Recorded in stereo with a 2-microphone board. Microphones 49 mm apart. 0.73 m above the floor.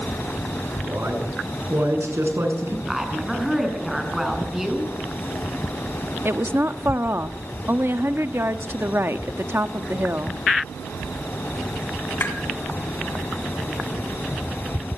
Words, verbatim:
Why? White just likes to... I've never heard of a dark well, have you? It was not far off, only a hundred yards to the right at the top of the hill.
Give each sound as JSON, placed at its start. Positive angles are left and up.
{"t": 0.8, "sound": "a man speaking", "side_deg": -70, "distance_m": 7.5}
{"t": 2.9, "sound": "a woman speaking", "side_deg": -10, "distance_m": 7.0}
{"t": 6.2, "sound": "a woman speaking", "side_deg": -55, "distance_m": 1.1}
{"t": 12.2, "sound": "tapping", "side_deg": 45, "distance_m": 1.9}